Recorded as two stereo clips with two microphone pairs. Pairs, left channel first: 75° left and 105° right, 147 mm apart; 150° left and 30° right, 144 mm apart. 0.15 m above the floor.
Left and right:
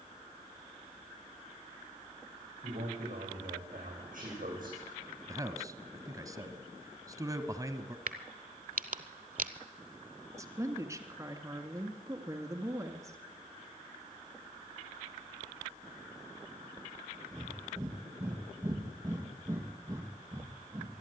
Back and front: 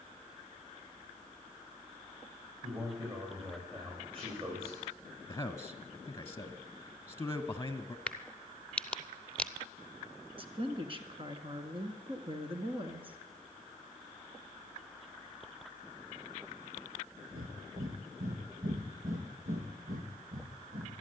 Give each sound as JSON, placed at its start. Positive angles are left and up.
{"t": 2.6, "sound": "a man speaking", "azimuth_deg": -80, "distance_m": 10.0}
{"t": 5.3, "sound": "a man speaking", "azimuth_deg": -155, "distance_m": 1.2}
{"t": 8.1, "sound": "a crack", "azimuth_deg": -130, "distance_m": 0.8}
{"t": 10.4, "sound": "a woman speaking", "azimuth_deg": -45, "distance_m": 1.9}
{"t": 17.3, "sound": "breathing", "azimuth_deg": -35, "distance_m": 3.0}